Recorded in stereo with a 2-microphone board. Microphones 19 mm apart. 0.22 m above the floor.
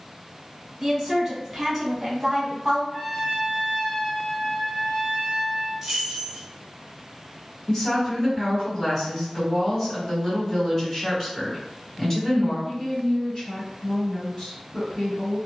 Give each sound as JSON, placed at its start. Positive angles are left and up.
{"t": 0.8, "sound": "a woman speaking", "side_deg": -20, "distance_m": 1.2}
{"t": 2.9, "sound": "a trumpet", "side_deg": 30, "distance_m": 1.7}
{"t": 5.8, "sound": "keys jangling", "side_deg": -25, "distance_m": 1.0}
{"t": 7.7, "sound": "a woman speaking", "side_deg": 25, "distance_m": 1.5}
{"t": 12.7, "sound": "a woman speaking", "side_deg": 20, "distance_m": 1.2}